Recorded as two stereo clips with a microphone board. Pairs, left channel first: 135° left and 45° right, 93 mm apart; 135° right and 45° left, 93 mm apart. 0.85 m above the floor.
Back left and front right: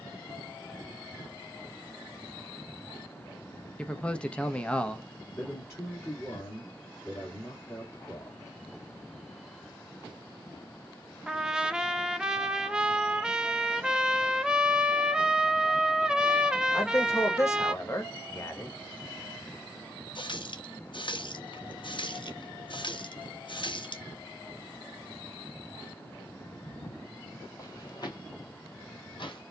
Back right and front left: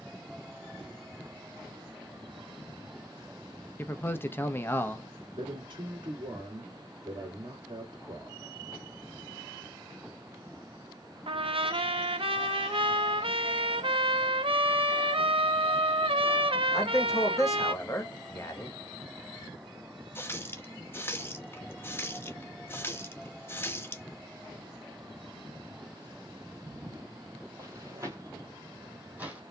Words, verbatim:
You propose to tell me all. Seven two to one that I will not have the clock. I've been told this, however, he added.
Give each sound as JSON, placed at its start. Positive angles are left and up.
{"t": 3.8, "sound": "a man speaking", "azimuth_deg": -165, "distance_m": 0.6}
{"t": 5.3, "sound": "a man speaking", "azimuth_deg": 70, "distance_m": 2.0}
{"t": 11.3, "sound": "a trumpet", "azimuth_deg": 35, "distance_m": 0.5}
{"t": 16.7, "sound": "a man speaking", "azimuth_deg": 180, "distance_m": 1.1}
{"t": 20.1, "sound": "a running tap", "azimuth_deg": 160, "distance_m": 0.6}
{"t": 26.6, "sound": "footsteps", "azimuth_deg": 65, "distance_m": 1.5}